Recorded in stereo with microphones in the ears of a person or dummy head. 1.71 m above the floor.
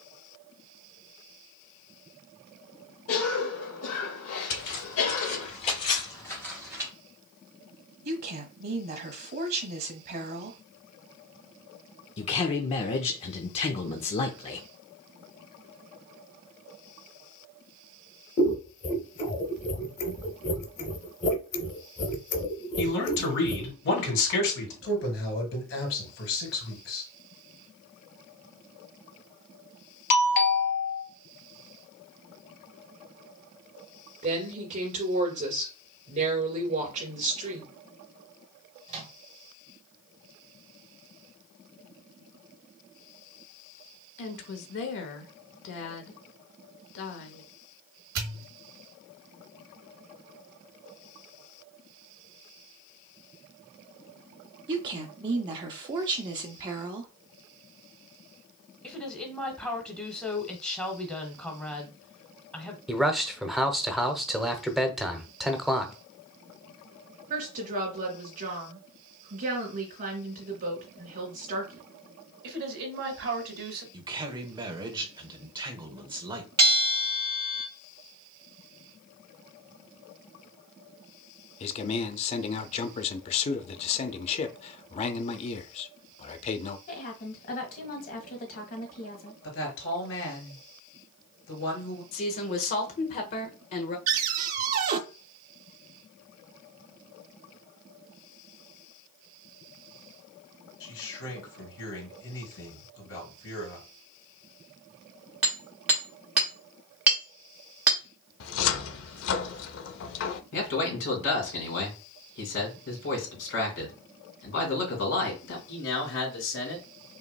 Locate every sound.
3.1 s a cough: 75° left (ahead or behind), 0.9 m
4.5 s footsteps: 60° left (ahead or behind), 3.5 m; by 6.9 s 15° right (ahead or behind), 1.8 m
8.1 s a woman speaking: 50° right (ahead or behind), 1.3 m
12.2 s a man speaking: 35° left (ahead or behind), 0.6 m
18.4 s scissors: 40° left (ahead or behind), 0.9 m
22.8 s a man speaking: 70° left (ahead or behind), 3 m
24.8 s a man speaking: 70° left (ahead or behind), 3 m
30.1 s a doorbell: 60° left (ahead or behind), 1.9 m
34.2 s a woman speaking: 40° right (ahead or behind), 2.5 m
38.9 s a microwave: 40° right (ahead or behind), 1.7 m
44.2 s a woman speaking: 65° left (ahead or behind), 0.9 m
48.1 s a pop: 70° right (ahead or behind), 2 m
54.7 s a woman speaking: 20° right (ahead or behind), 0.7 m
58.8 s a woman speaking: 10° left (ahead or behind), 0.9 m
62.9 s a man speaking: centre (ahead or behind), 0.8 m
67.3 s a woman speaking: 45° right (ahead or behind), 2.5 m
72.4 s a woman speaking: 75° right (ahead or behind), 2.0 m
73.9 s a man speaking: 20° right (ahead or behind), 1.2 m
76.6 s a bell: 25° right (ahead or behind), 2.5 m
81.6 s a man speaking: 35° left (ahead or behind), 0.6 m
86.9 s a woman speaking: 50° left (ahead or behind), 1.6 m
89.4 s a woman speaking: 75° left (ahead or behind), 3 m
92.1 s a woman speaking: 45° left (ahead or behind), 1.3 m
94.1 s a cupboard door: 45° right (ahead or behind), 0.6 m
100.8 s a man speaking: 70° left (ahead or behind), 3 m
105.4 s hammering: 5° right (ahead or behind), 1.4 m
108.4 s a cupboard door: 70° left (ahead or behind), 0.6 m
110.5 s a man speaking: 65° left (ahead or behind), 2.5 m
115.7 s a man speaking: 75° left (ahead or behind), 3 m